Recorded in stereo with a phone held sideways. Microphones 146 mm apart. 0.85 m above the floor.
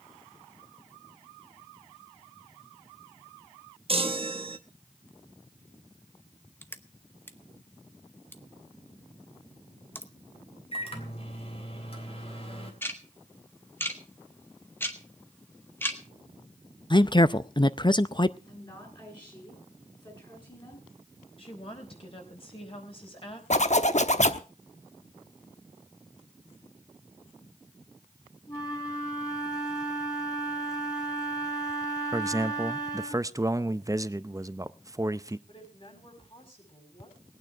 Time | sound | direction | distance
3.9 | a chime | 40° right (ahead or behind) | 0.9 m
6.6 | crushing | 15° left (ahead or behind) | 0.8 m
10.7 | a microwave | 45° left (ahead or behind) | 3 m
12.8 | ticking | 15° left (ahead or behind) | 1.6 m
16.9 | a woman speaking | 30° left (ahead or behind) | 0.5 m
18.5 | a woman speaking | 30° left (ahead or behind) | 8 m
21.4 | a woman speaking | 40° left (ahead or behind) | 4 m
23.5 | a zipper | 55° left (ahead or behind) | 0.8 m
28.5 | a flute | 30° left (ahead or behind) | 4.5 m
32.1 | a man speaking | 25° right (ahead or behind) | 0.5 m
35.5 | a woman speaking | 40° left (ahead or behind) | 6.5 m